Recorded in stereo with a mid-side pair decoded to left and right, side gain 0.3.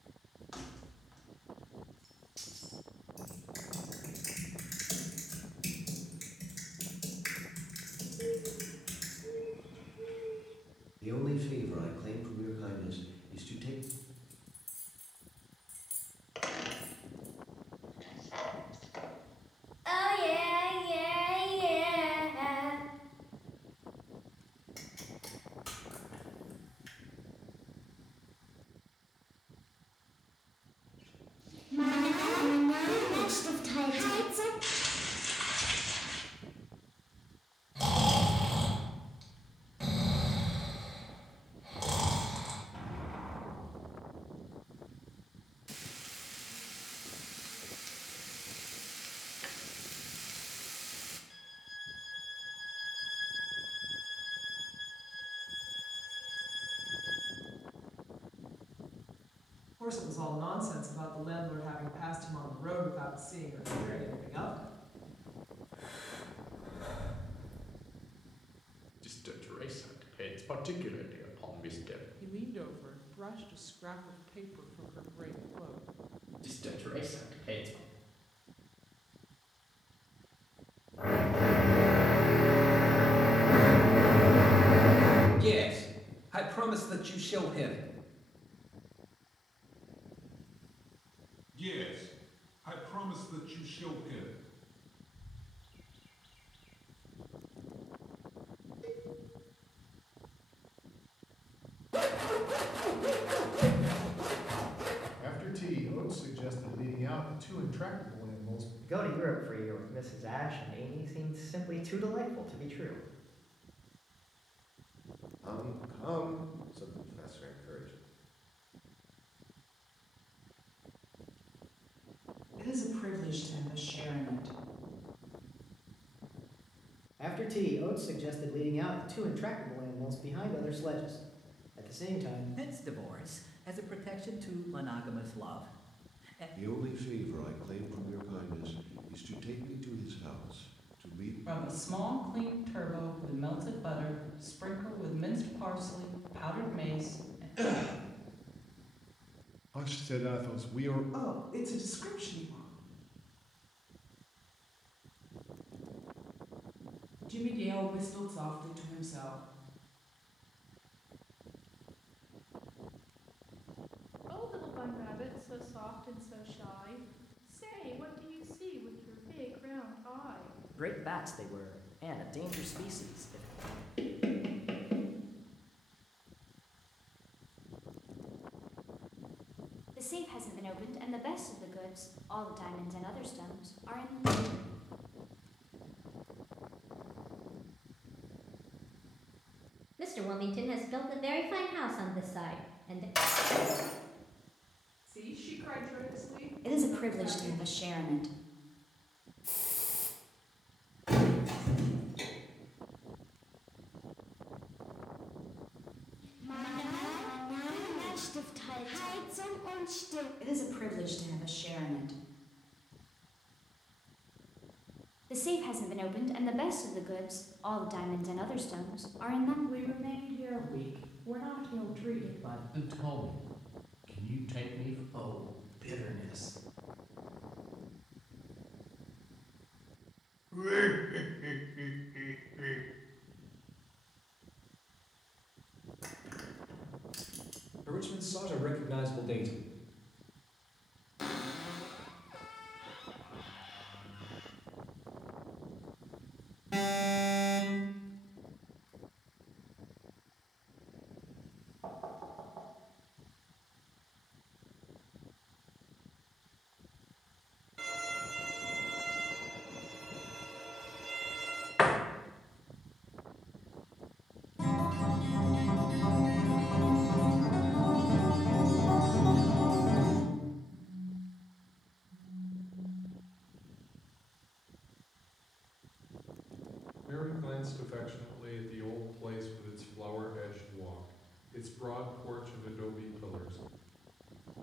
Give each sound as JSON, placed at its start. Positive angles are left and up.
{"t": 0.5, "sound": "keys jangling", "azimuth_deg": 15, "distance_m": 0.8}
{"t": 3.2, "sound": "typing on a keyboard", "azimuth_deg": 0, "distance_m": 1.7}
{"t": 8.2, "sound": "a bird", "azimuth_deg": 10, "distance_m": 0.6}
{"t": 11.0, "sound": "a man speaking", "azimuth_deg": -10, "distance_m": 1.6}
{"t": 13.8, "sound": "keys jangling", "azimuth_deg": 30, "distance_m": 1.5}
{"t": 16.4, "sound": "a squeak", "azimuth_deg": 30, "distance_m": 0.7}
{"t": 19.9, "sound": "singing", "azimuth_deg": 0, "distance_m": 1.8}
{"t": 24.8, "sound": "a pop", "azimuth_deg": 5, "distance_m": 1.5}
{"t": 30.9, "sound": "a cupboard door", "azimuth_deg": -20, "distance_m": 0.8}
{"t": 34.6, "sound": "crumpling", "azimuth_deg": 10, "distance_m": 1.5}
{"t": 37.8, "sound": "snoring", "azimuth_deg": -20, "distance_m": 1.3}
{"t": 42.7, "sound": "an explosion", "azimuth_deg": -5, "distance_m": 1.9}
{"t": 45.7, "sound": "frying", "azimuth_deg": -40, "distance_m": 0.5}
{"t": 51.3, "sound": "a violin", "azimuth_deg": 40, "distance_m": 0.9}
{"t": 59.8, "sound": "a woman speaking", "azimuth_deg": -10, "distance_m": 1.7}
{"t": 63.6, "sound": "breathing", "azimuth_deg": 40, "distance_m": 1.0}
{"t": 69.0, "sound": "a man speaking", "azimuth_deg": 40, "distance_m": 0.9}
{"t": 72.2, "sound": "a woman speaking", "azimuth_deg": -40, "distance_m": 0.6}
{"t": 76.4, "sound": "a man speaking", "azimuth_deg": -45, "distance_m": 0.9}
{"t": 81.0, "sound": "a drill", "azimuth_deg": 50, "distance_m": 1.1}
{"t": 85.4, "sound": "a man speaking", "azimuth_deg": -10, "distance_m": 1.1}
{"t": 91.5, "sound": "a man speaking", "azimuth_deg": -5, "distance_m": 1.9}
{"t": 95.1, "sound": "a bird", "azimuth_deg": 15, "distance_m": 0.7}
{"t": 98.8, "sound": "a cowbell", "azimuth_deg": -5, "distance_m": 1.8}
{"t": 101.9, "sound": "scissors", "azimuth_deg": -20, "distance_m": 0.6}
{"t": 105.2, "sound": "a man speaking", "azimuth_deg": 45, "distance_m": 1.1}
{"t": 108.8, "sound": "a man speaking", "azimuth_deg": -25, "distance_m": 1.2}
{"t": 115.4, "sound": "a man speaking", "azimuth_deg": 30, "distance_m": 0.9}
{"t": 122.6, "sound": "a woman speaking", "azimuth_deg": 25, "distance_m": 1.6}
{"t": 127.2, "sound": "a man speaking", "azimuth_deg": 20, "distance_m": 1.3}
{"t": 132.6, "sound": "a man speaking", "azimuth_deg": -30, "distance_m": 0.7}
{"t": 136.6, "sound": "a man speaking", "azimuth_deg": -65, "distance_m": 0.6}
{"t": 141.4, "sound": "a woman speaking", "azimuth_deg": 0, "distance_m": 1.7}
{"t": 147.6, "sound": "a gasp", "azimuth_deg": -35, "distance_m": 1.0}
{"t": 149.7, "sound": "a man speaking", "azimuth_deg": -5, "distance_m": 0.7}
{"t": 151.1, "sound": "a woman speaking", "azimuth_deg": 15, "distance_m": 1.1}
{"t": 157.3, "sound": "a woman speaking", "azimuth_deg": -40, "distance_m": 1.3}
{"t": 164.3, "sound": "a woman speaking", "azimuth_deg": -15, "distance_m": 0.9}
{"t": 170.8, "sound": "a man speaking", "azimuth_deg": 60, "distance_m": 0.6}
{"t": 172.5, "sound": "keys jangling", "azimuth_deg": 15, "distance_m": 1.1}
{"t": 174.0, "sound": "knocking", "azimuth_deg": 15, "distance_m": 0.8}
{"t": 180.0, "sound": "a woman speaking", "azimuth_deg": 35, "distance_m": 0.7}
{"t": 184.2, "sound": "a crack", "azimuth_deg": 35, "distance_m": 0.5}
{"t": 190.0, "sound": "a woman speaking", "azimuth_deg": -35, "distance_m": 0.5}
{"t": 193.2, "sound": "breaking glass", "azimuth_deg": 35, "distance_m": 1.4}
{"t": 195.1, "sound": "a woman speaking", "azimuth_deg": -65, "distance_m": 1.0}
{"t": 196.6, "sound": "a woman speaking", "azimuth_deg": -25, "distance_m": 0.8}
{"t": 199.4, "sound": "a hiss", "azimuth_deg": 50, "distance_m": 0.7}
{"t": 201.1, "sound": "a thud", "azimuth_deg": 0, "distance_m": 1.9}
{"t": 206.2, "sound": "a cupboard door", "azimuth_deg": 25, "distance_m": 0.6}
{"t": 210.4, "sound": "a woman speaking", "azimuth_deg": 30, "distance_m": 1.2}
{"t": 215.3, "sound": "a woman speaking", "azimuth_deg": 20, "distance_m": 0.8}
{"t": 219.7, "sound": "a woman speaking", "azimuth_deg": -65, "distance_m": 0.7}
{"t": 222.7, "sound": "a man speaking", "azimuth_deg": -5, "distance_m": 1.7}
{"t": 225.1, "sound": "a man speaking", "azimuth_deg": -65, "distance_m": 1.1}
{"t": 230.5, "sound": "laughter", "azimuth_deg": -5, "distance_m": 1.0}
{"t": 236.0, "sound": "crushing", "azimuth_deg": -15, "distance_m": 1.2}
{"t": 237.9, "sound": "a man speaking", "azimuth_deg": 20, "distance_m": 1.4}
{"t": 241.2, "sound": "a cupboard door", "azimuth_deg": 60, "distance_m": 0.5}
{"t": 246.7, "sound": "an alarm", "azimuth_deg": -10, "distance_m": 1.7}
{"t": 251.8, "sound": "knocking", "azimuth_deg": -65, "distance_m": 0.5}
{"t": 257.8, "sound": "a violin", "azimuth_deg": -45, "distance_m": 0.9}
{"t": 261.8, "sound": "a door slam", "azimuth_deg": 40, "distance_m": 0.6}
{"t": 264.6, "sound": "a guitar", "azimuth_deg": 40, "distance_m": 1.1}
{"t": 270.7, "sound": "a phone buzzing", "azimuth_deg": 20, "distance_m": 1.5}
{"t": 277.1, "sound": "a man speaking", "azimuth_deg": 30, "distance_m": 1.3}